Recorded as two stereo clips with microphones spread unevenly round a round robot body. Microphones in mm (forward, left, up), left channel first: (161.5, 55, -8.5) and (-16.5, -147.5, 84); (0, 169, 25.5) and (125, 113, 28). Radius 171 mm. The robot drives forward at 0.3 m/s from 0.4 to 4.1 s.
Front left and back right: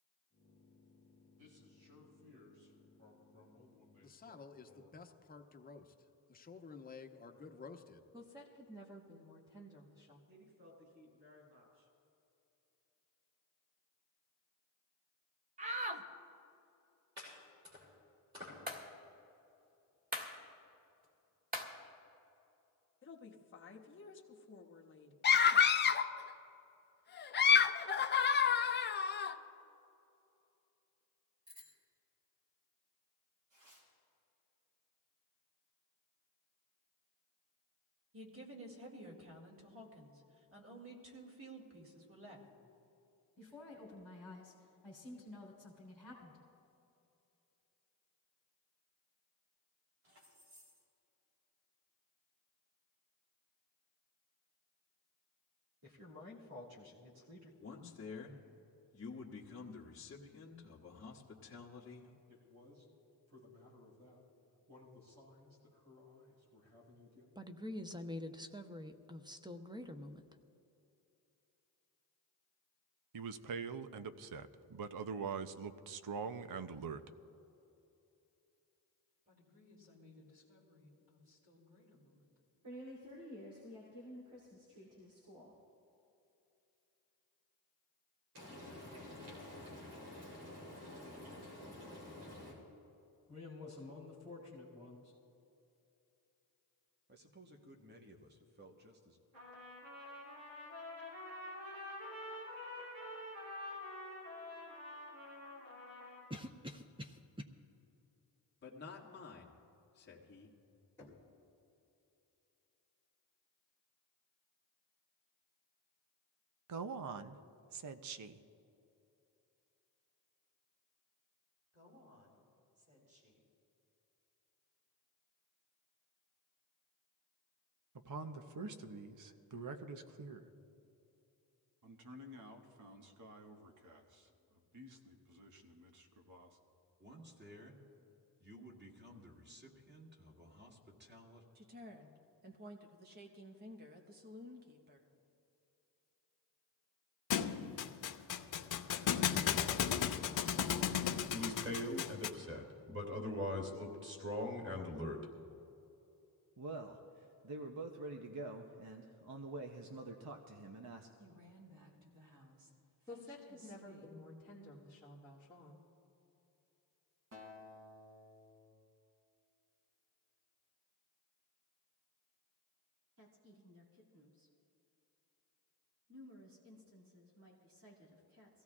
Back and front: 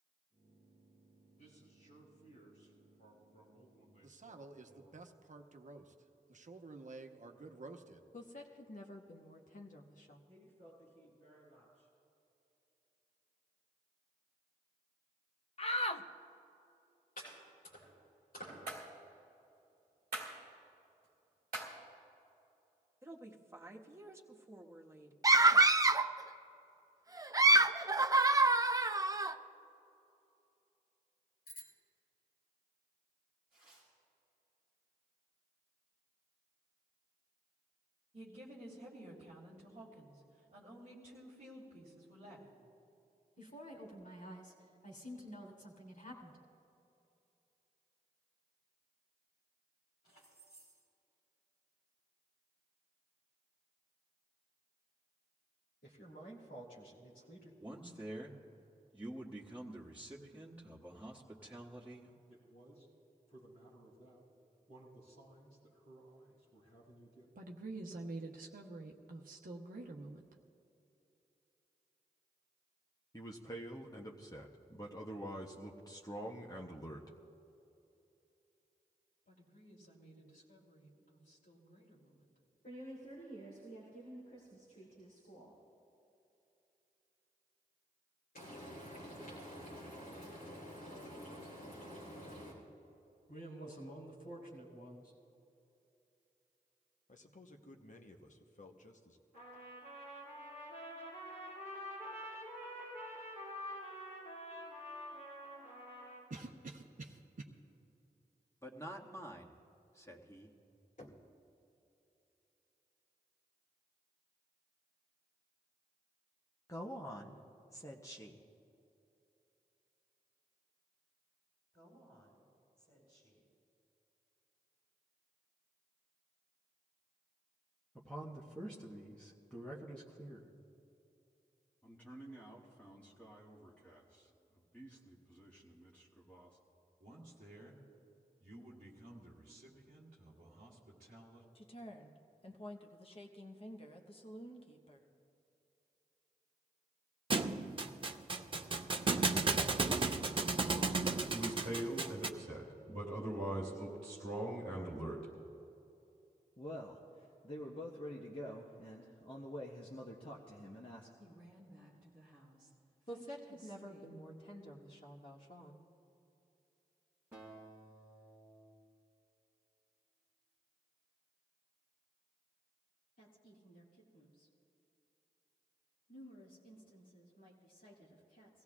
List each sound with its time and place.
1.4 s a man speaking: 155° right, 4 m; by 5.0 s 160° right, 5 m
4.0 s a man speaking: straight ahead, 1.0 m; by 8.0 s 5° left, 1.0 m
8.1 s a woman speaking: 140° left, 1.0 m
10.3 s a woman speaking: 80° right, 5.5 m
15.6 s a shout: 150° left, 0.6 m
17.2 s chopping: 170° left, 6 m
18.7 s a clap: 65° right, 2 m
23.0 s a woman speaking: 45° left, 1.4 m
25.2 s a scream: 40° left, 0.8 m
31.5 s a bicycle bell: 155° left, 2 m
33.5 s tearing paper: 115° right, 6 m
38.1 s a woman speaking: 90° right, 2.5 m
43.4 s a woman speaking: 140° left, 3 m
50.0 s keys jangling: 155° right, 3.5 m
55.8 s a man speaking: straight behind, 2 m
57.6 s a man speaking: 55° left, 1.5 m
62.3 s a man speaking: 140° right, 5.5 m
67.3 s a woman speaking: 50° right, 0.9 m
73.1 s a man speaking: 140° right, 0.5 m
79.2 s a woman speaking: 160° left, 3 m
82.6 s a woman speaking: 175° right, 3 m
88.3 s frying: straight behind, 3.5 m
93.3 s a man speaking: 155° left, 4 m
97.1 s a man speaking: 165° left, 0.8 m
99.3 s a trumpet: 145° right, 4.5 m
106.3 s a cough: 50° right, 0.7 m
108.6 s a man speaking: 90° left, 1.7 m
111.0 s knocking: 125° left, 2 m
116.7 s a woman speaking: 145° right, 0.6 m
121.7 s a woman speaking: 95° right, 6 m
128.0 s a man speaking: 125° right, 0.8 m
131.8 s a man speaking: 130° right, 1.2 m
137.0 s a man speaking: 75° right, 2 m
141.6 s a woman speaking: 165° left, 0.9 m
147.3 s a thud: 30° left, 0.8 m
151.3 s a man speaking: 80° right, 3.5 m
156.6 s a man speaking: 165° right, 0.6 m
161.2 s a woman speaking: 110° right, 4.5 m
163.1 s a woman speaking: 125° left, 1.8 m
167.3 s a guitar: 110° right, 3 m
173.2 s a woman speaking: 175° left, 2 m